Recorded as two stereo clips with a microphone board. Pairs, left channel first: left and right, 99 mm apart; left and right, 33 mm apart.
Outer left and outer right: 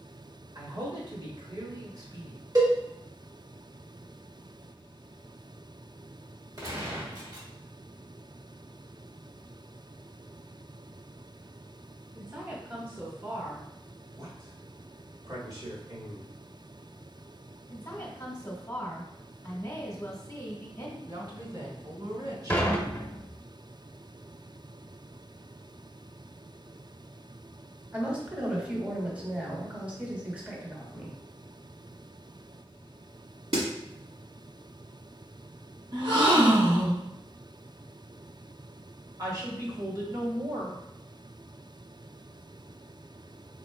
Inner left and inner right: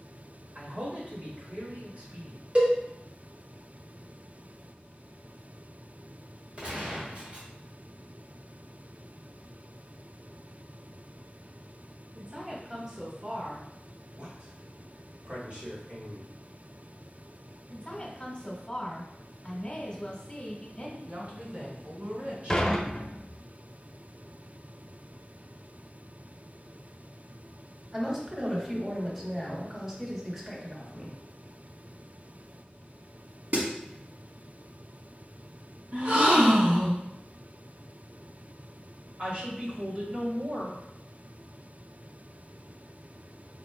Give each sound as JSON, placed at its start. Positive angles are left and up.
{"t": 0.6, "sound": "a man speaking", "side_deg": -45, "distance_m": 1.3}
{"t": 2.5, "sound": "a cowbell", "side_deg": -40, "distance_m": 1.3}
{"t": 6.6, "sound": "a gunshot", "side_deg": -40, "distance_m": 1.5}
{"t": 12.2, "sound": "a woman speaking", "side_deg": -30, "distance_m": 0.9}
{"t": 14.2, "sound": "a man speaking", "side_deg": -45, "distance_m": 1.9}
{"t": 17.7, "sound": "a woman speaking", "side_deg": 35, "distance_m": 1.1}
{"t": 21.1, "sound": "a woman speaking", "side_deg": -50, "distance_m": 2.0}
{"t": 22.5, "sound": "dishes clattering", "side_deg": 20, "distance_m": 0.8}
{"t": 27.9, "sound": "a woman speaking", "side_deg": -15, "distance_m": 1.2}
{"t": 33.5, "sound": "a snare drum", "side_deg": -75, "distance_m": 1.2}
{"t": 35.9, "sound": "a gasp", "side_deg": -55, "distance_m": 1.7}
{"t": 39.2, "sound": "a woman speaking", "side_deg": -45, "distance_m": 1.6}